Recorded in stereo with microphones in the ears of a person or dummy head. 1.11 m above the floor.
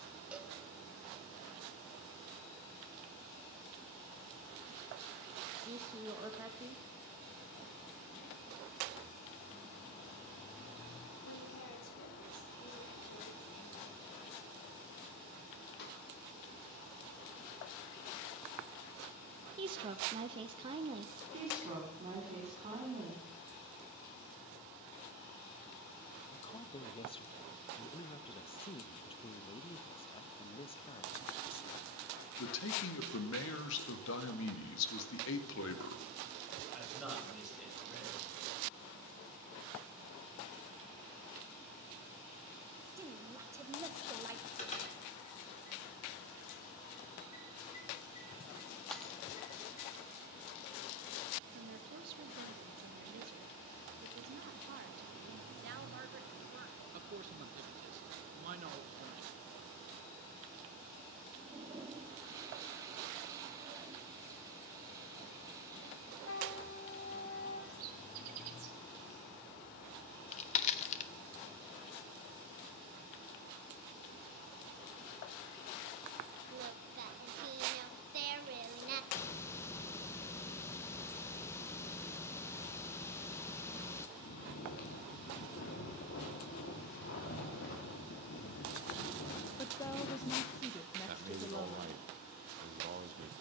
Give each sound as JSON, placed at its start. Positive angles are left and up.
{"t": 0.3, "sound": "a cowbell", "side_deg": -15, "distance_m": 1.6}
{"t": 5.6, "sound": "a man speaking", "side_deg": -25, "distance_m": 1.7}
{"t": 11.2, "sound": "a woman speaking", "side_deg": 80, "distance_m": 3.5}
{"t": 15.8, "sound": "a pop", "side_deg": 50, "distance_m": 2.0}
{"t": 19.6, "sound": "a woman speaking", "side_deg": -35, "distance_m": 0.9}
{"t": 21.3, "sound": "a woman speaking", "side_deg": -25, "distance_m": 3.5}
{"t": 26.3, "sound": "a woman speaking", "side_deg": 35, "distance_m": 0.9}
{"t": 32.4, "sound": "a man speaking", "side_deg": 65, "distance_m": 2.0}
{"t": 36.7, "sound": "a man speaking", "side_deg": -10, "distance_m": 6.0}
{"t": 43.0, "sound": "a woman speaking", "side_deg": -5, "distance_m": 1.2}
{"t": 44.5, "sound": "an alarm", "side_deg": 50, "distance_m": 3.5}
{"t": 48.9, "sound": "breaking glass", "side_deg": -5, "distance_m": 1.1}
{"t": 51.5, "sound": "a woman speaking", "side_deg": -65, "distance_m": 1.8}
{"t": 55.6, "sound": "a woman speaking", "side_deg": -55, "distance_m": 1.0}
{"t": 56.9, "sound": "a man speaking", "side_deg": -50, "distance_m": 0.8}
{"t": 61.4, "sound": "a toilet flushing", "side_deg": -25, "distance_m": 0.8}
{"t": 66.2, "sound": "a flute", "side_deg": 75, "distance_m": 6.0}
{"t": 67.7, "sound": "a bird", "side_deg": -35, "distance_m": 0.6}
{"t": 70.0, "sound": "a crack", "side_deg": 30, "distance_m": 1.1}
{"t": 76.5, "sound": "singing", "side_deg": -45, "distance_m": 0.8}
{"t": 79.1, "sound": "a hiss", "side_deg": 5, "distance_m": 0.7}
{"t": 84.2, "sound": "snoring", "side_deg": 65, "distance_m": 3.0}
{"t": 89.6, "sound": "a woman speaking", "side_deg": 10, "distance_m": 0.8}
{"t": 91.1, "sound": "a man speaking", "side_deg": -40, "distance_m": 0.8}